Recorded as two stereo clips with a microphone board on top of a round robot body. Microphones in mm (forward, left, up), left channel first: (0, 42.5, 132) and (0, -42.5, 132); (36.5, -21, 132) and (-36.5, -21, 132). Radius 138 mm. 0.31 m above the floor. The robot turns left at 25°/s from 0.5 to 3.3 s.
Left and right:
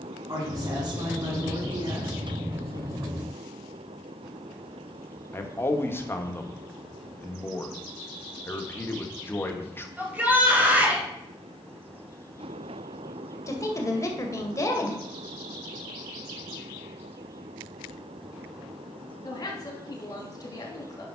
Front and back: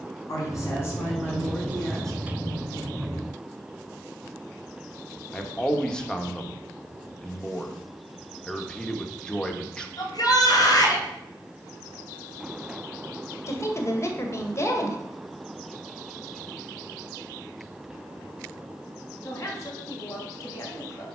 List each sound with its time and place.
0.3 s a woman speaking: 45° right, 4.5 m; by 2.2 s 85° right, 4.5 m
5.3 s a man speaking: 70° left, 1.5 m
10.0 s a shout: 20° right, 3 m
13.5 s a woman speaking: 40° left, 1.9 m
19.2 s a woman speaking: 45° left, 3 m